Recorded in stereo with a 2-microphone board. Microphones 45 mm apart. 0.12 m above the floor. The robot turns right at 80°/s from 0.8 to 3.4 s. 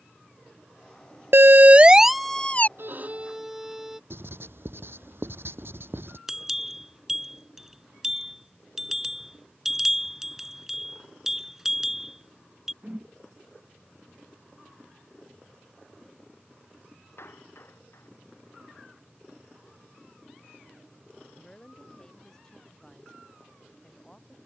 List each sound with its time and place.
1.3 s a siren: 55° right (ahead or behind); by 2.7 s 35° left (ahead or behind)
2.8 s a violin: 60° right; by 4.0 s 10° right
4.1 s writing: 60° right (ahead or behind)
6.3 s a bell: 10° right (ahead or behind)
12.8 s a whoosh: 25° right (ahead or behind)
17.2 s a clap: 65° left (ahead or behind)
21.3 s a woman speaking: 15° left (ahead or behind)